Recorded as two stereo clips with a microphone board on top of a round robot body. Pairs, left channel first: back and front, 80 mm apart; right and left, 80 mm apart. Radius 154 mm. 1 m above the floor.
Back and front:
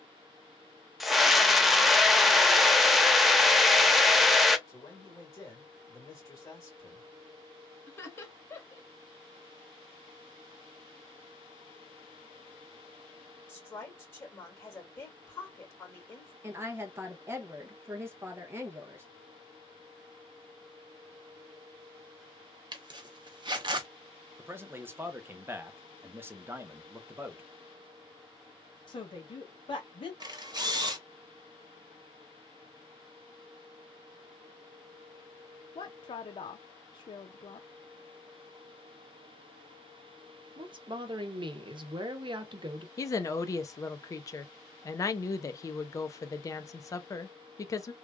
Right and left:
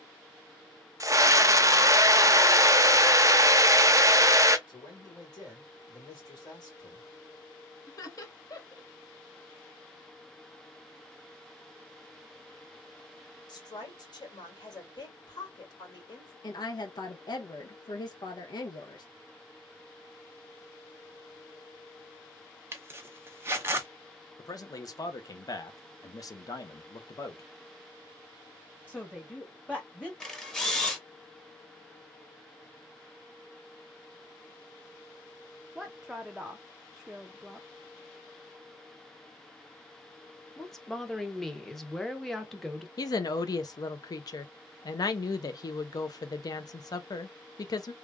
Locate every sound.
1.0 s a scream: 85° left, 1.0 m
4.7 s a man speaking: 120° right, 1.9 m
7.9 s laughter: 125° right, 1.5 m
13.5 s a woman speaking: 120° right, 2.0 m
16.4 s a woman speaking: 60° right, 0.7 m
22.7 s a zipper: 30° left, 0.5 m
24.4 s a man speaking: 60° right, 0.9 m
28.9 s a woman speaking: 165° right, 1.4 m
30.2 s a camera shutter: 10° right, 1.2 m
35.8 s a woman speaking: 175° left, 0.5 m
40.6 s a woman speaking: 5° right, 0.8 m
43.0 s a woman speaking: 130° right, 0.6 m